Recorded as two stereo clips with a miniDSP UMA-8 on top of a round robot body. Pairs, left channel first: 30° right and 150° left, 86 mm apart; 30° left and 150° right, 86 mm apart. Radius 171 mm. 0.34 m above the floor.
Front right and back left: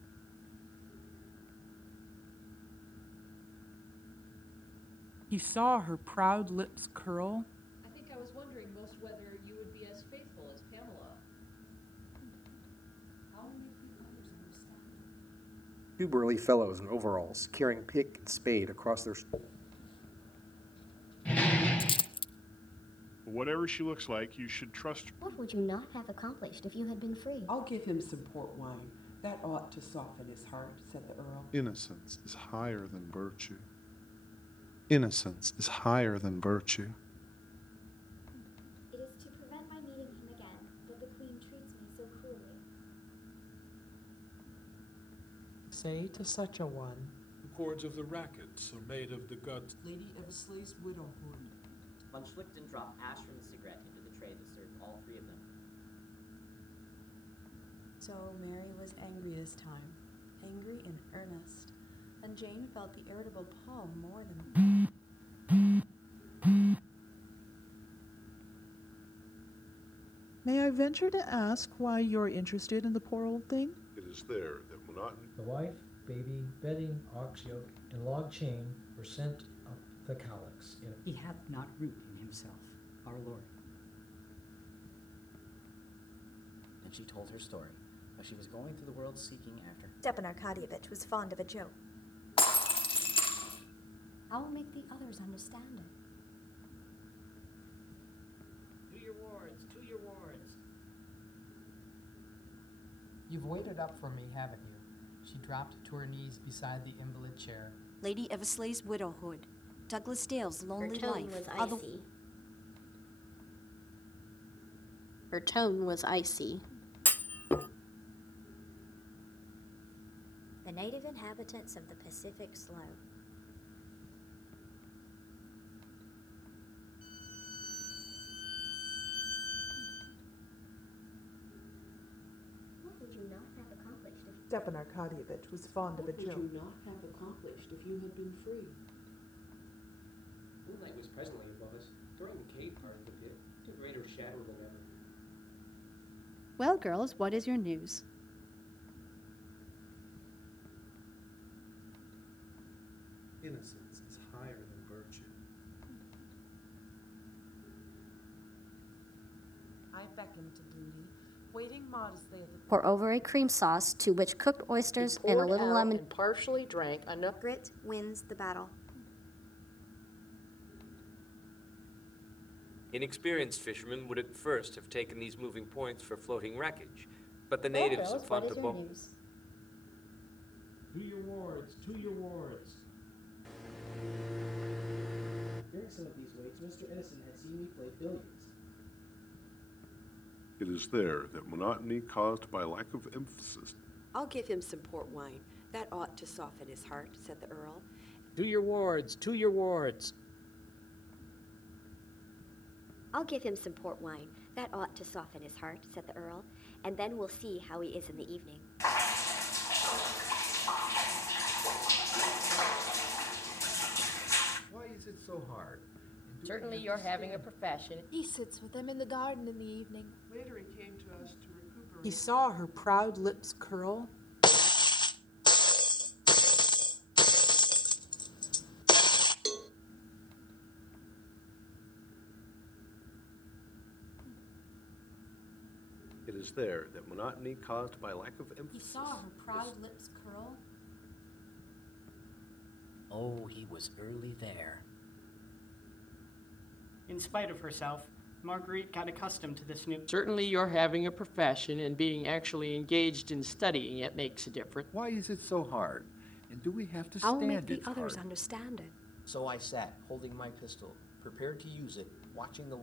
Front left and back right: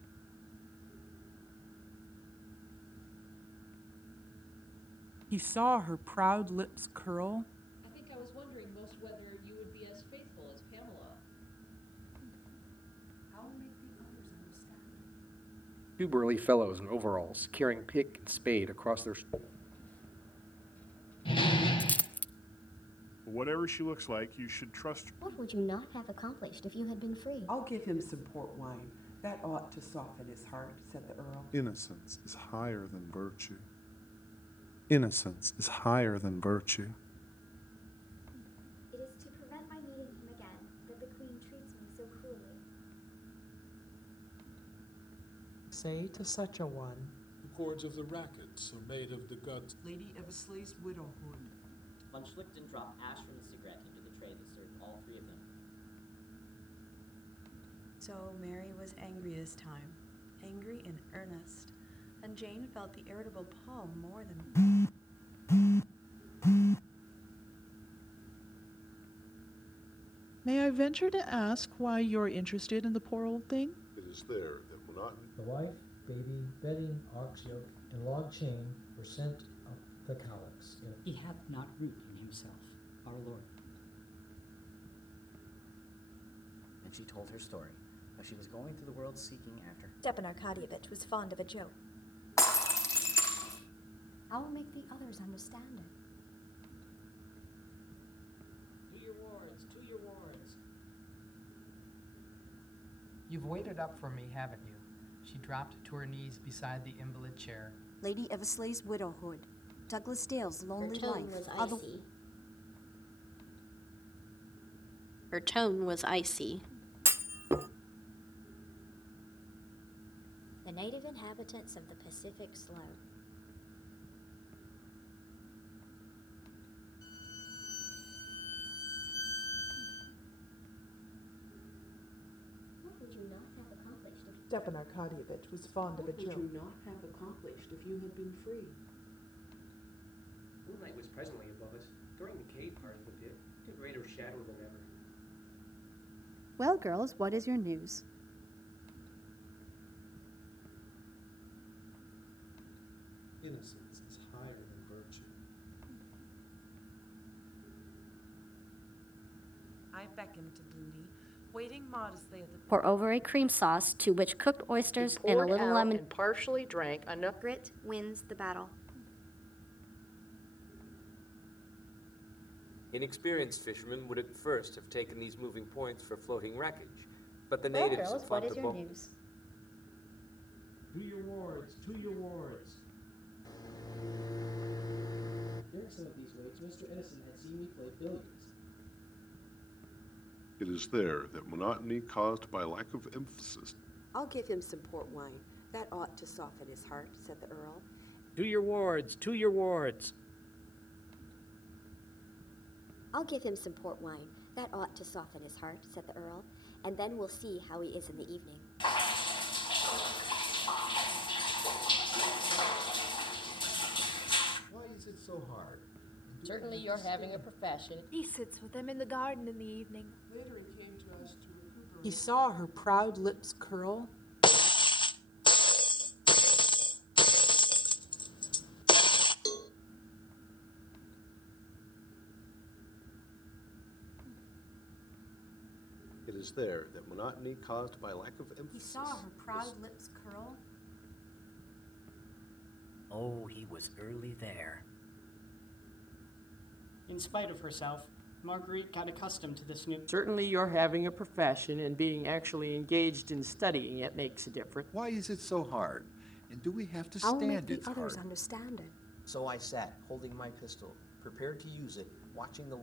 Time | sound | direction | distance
5.3 | a woman speaking | 175° right | 0.8 m
7.8 | a woman speaking | 15° left | 9.5 m
13.3 | a woman speaking | 35° right | 10 m
16.0 | a man speaking | 155° left | 1.3 m
19.3 | a dropped coin | 40° right | 1.0 m
21.2 | a door slam | 45° left | 7.5 m
23.3 | a man speaking | 40° left | 1.0 m
25.2 | a woman speaking | straight ahead | 3 m
27.5 | a woman speaking | 25° right | 3 m
31.5 | a man speaking | 40° left | 1.1 m
34.9 | a man speaking | 35° left | 0.9 m
38.9 | a woman speaking | 25° right | 8 m
45.7 | a woman speaking | 5° right | 2.5 m
47.4 | a man speaking | 40° left | 3 m
49.8 | a woman speaking | 45° right | 5 m
52.1 | a man speaking | 20° left | 6.5 m
58.0 | a woman speaking | 55° right | 3 m
64.5 | a phone buzzing | 80° left | 0.7 m
70.5 | a woman speaking | 45° right | 1.0 m
74.0 | a man speaking | 45° left | 2.5 m
75.4 | a man speaking | 65° left | 3 m
81.0 | a man speaking | 25° left | 4.5 m
86.8 | a man speaking | 15° right | 3 m
90.0 | a woman speaking | 20° left | 2.5 m
92.4 | breaking glass | 25° right | 5 m
94.3 | a woman speaking | 5° right | 4 m
98.9 | a man speaking | 40° left | 6.5 m
103.3 | a man speaking | 50° right | 3.5 m
108.0 | a woman speaking | 60° left | 1.2 m
110.8 | a woman speaking | 45° left | 3 m
115.3 | a woman speaking | 55° right | 1.3 m
117.0 | a clunk | 90° right | 1.2 m
120.7 | a woman speaking | 15° left | 2.5 m
127.0 | a violin | 20° right | 9.5 m
132.8 | a woman speaking | 20° left | 10 m
134.5 | a woman speaking | 25° left | 2 m
136.0 | a woman speaking | 20° right | 9 m
140.7 | a man speaking | 25° right | 10 m
146.6 | a woman speaking | 130° right | 0.9 m
153.4 | a man speaking | 35° left | 7.5 m
159.9 | a woman speaking | 60° right | 2.5 m
162.7 | a woman speaking | 155° left | 1.1 m
165.0 | a woman speaking | 45° right | 2 m
167.4 | a woman speaking | 75° right | 1.9 m
172.9 | a man speaking | 55° left | 2 m
177.7 | a woman speaking | 50° right | 2.5 m
180.9 | a man speaking | 10° right | 5 m
183.4 | a microwave | 60° left | 1.9 m
185.7 | a man speaking | 15° left | 9.5 m
190.6 | a man speaking | 25° right | 1.4 m
194.1 | a woman speaking | 65° left | 1.9 m
198.4 | a man speaking | 30° right | 1.2 m
203.1 | a woman speaking | 45° left | 1.6 m
208.8 | dripping | 25° left | 4.5 m
214.7 | a man speaking | 45° left | 5.5 m
216.4 | a woman speaking | 40° left | 2.5 m
218.1 | a woman speaking | 40° right | 1.6 m
220.3 | a woman speaking | 45° left | 6.5 m
222.0 | a woman speaking | 5° left | 2.5 m
224.4 | breaking glass | 5° left | 0.5 m
229.4 | a cowbell | 65° left | 1.0 m
236.3 | a man speaking | 35° left | 1.6 m
238.7 | a woman speaking | 25° right | 4.5 m
243.1 | a man speaking | 30° right | 2.5 m
247.1 | a man speaking | 40° left | 3.5 m
250.1 | a woman speaking | 105° right | 1.5 m
254.9 | a man speaking | 50° right | 1.5 m
257.2 | a woman speaking | 70° left | 1.7 m
259.3 | a man speaking | 10° right | 3 m